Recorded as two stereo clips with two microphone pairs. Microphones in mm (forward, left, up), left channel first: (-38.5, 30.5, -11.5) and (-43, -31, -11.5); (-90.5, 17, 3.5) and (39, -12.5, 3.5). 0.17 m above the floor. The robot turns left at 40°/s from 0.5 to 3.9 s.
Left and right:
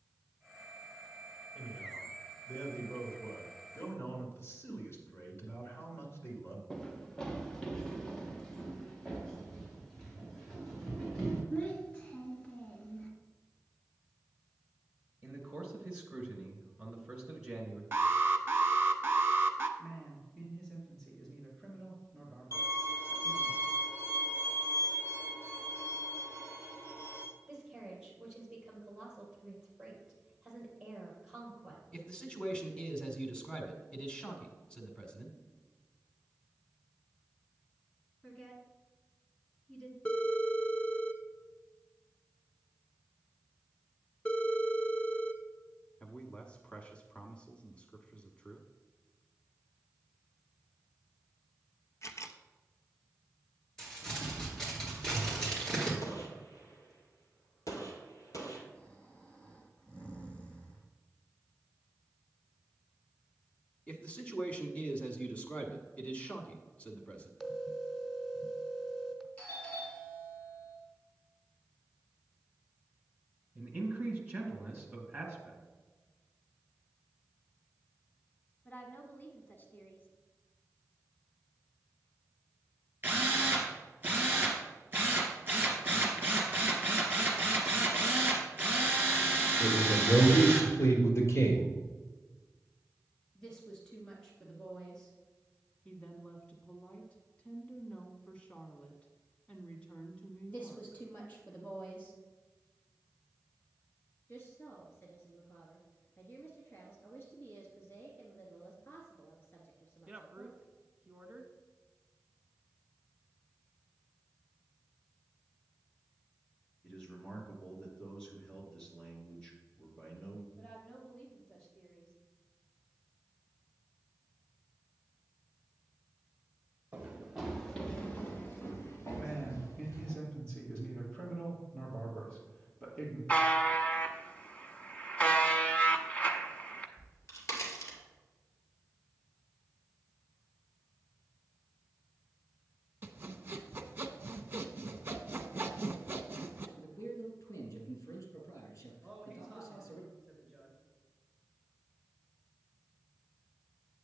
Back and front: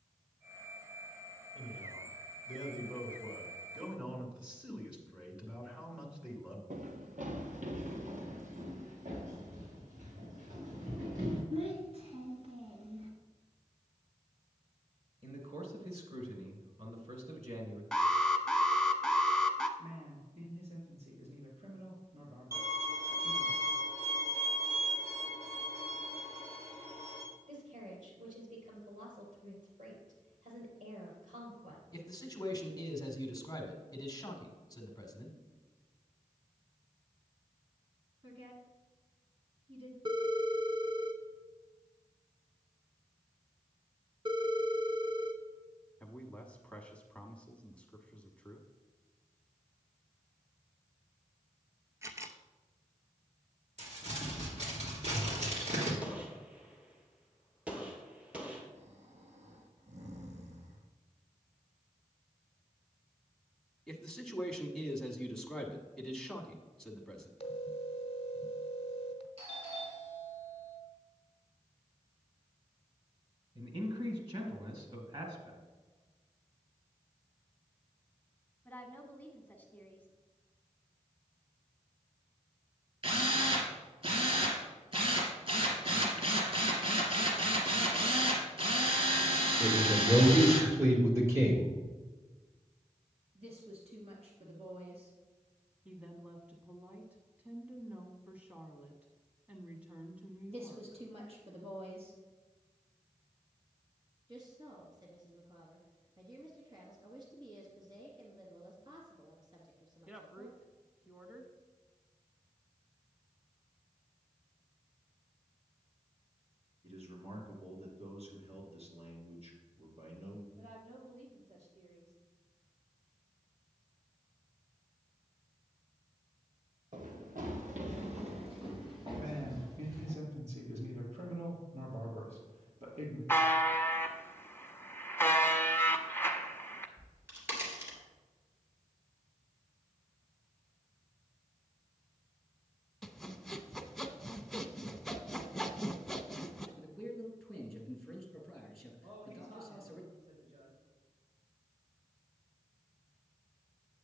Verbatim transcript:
Anyhow, there they both were, going on at the silliest rate about how much they loved me. My turn. In the course of his scrutiny, on the first of January, Man, in his infancy, is neither criminal nor barbaric. His carriage, which has become colossal through its freight, has an air of conquest. If the situation is as you describe it, it is shocking, said the president. Forget you did. Have we less precious promises in the scriptures of truth? If the situation is as you describe it, it is shocking, said the president. An increased gentleness of aspect. But I have no belief in such theories. It was of no use to plead with the king. This was too much for the boys. He then left a polite, tender note for Charlotte and returned to New York. This was too much for the boys. Just so, said Missus Micawber. My dear Mister Travis, I wish to be as prosaic and literal as possible on the subject of so much. Get up, Ruth, she ordered. It is remarkable that those who held this language were by no... But I have no belief in such theories. Man, in his infancy, is neither criminal nor barbarous, but ignorant. With a queer little twinge of infringed proprietorship, oh, the doctor saw Sir... said the judge.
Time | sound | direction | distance
1.6 | a man speaking | 160° left | 2 m
6.7 | running footsteps | 5° left | 0.7 m
11.5 | a child speaking | 20° left | 1.9 m
15.2 | a man speaking | 25° right | 1.9 m
17.9 | an alarm | 115° right | 0.8 m
19.8 | a man speaking | 10° left | 2.5 m
22.5 | a violin | 50° left | 2 m
27.5 | a woman speaking | 15° right | 3.5 m
31.9 | a man speaking | 150° left | 1.4 m
38.2 | a woman speaking | 10° left | 2 m
40.0 | a phone ringing | 25° left | 0.9 m
46.0 | a man speaking | 105° left | 1.0 m
52.0 | a camera shutter | 55° left | 0.6 m
53.8 | crumpling | 5° left | 3.5 m
56.0 | a gunshot | 70° left | 1.9 m
58.8 | snoring | 20° left | 1.4 m
63.9 | a man speaking | 90° left | 1.2 m
67.4 | a phone ringing | 175° left | 0.9 m
69.4 | a doorbell | 20° left | 4 m
73.5 | a man speaking | 35° right | 2 m
78.7 | a woman speaking | 100° left | 1.2 m
83.0 | a drill | 45° right | 2.5 m
89.6 | a man speaking | 55° left | 3 m
93.3 | a woman speaking | 10° left | 1.8 m
95.8 | a woman speaking | 50° left | 1.2 m
100.5 | a woman speaking | 25° left | 3.5 m
104.3 | a woman speaking | 40° left | 2.5 m
110.1 | a woman speaking | 85° right | 1.1 m
116.8 | a man speaking | 10° left | 3 m
120.6 | a woman speaking | 15° left | 3.5 m
126.9 | running footsteps | 30° right | 1.8 m
129.2 | a man speaking | 15° left | 4 m
133.3 | a buzzer | 120° left | 0.8 m
137.0 | a crack | 60° left | 2.5 m
143.0 | sawing | 110° right | 0.7 m
146.8 | a man speaking | 75° left | 3 m
149.0 | a man speaking | 15° right | 2.5 m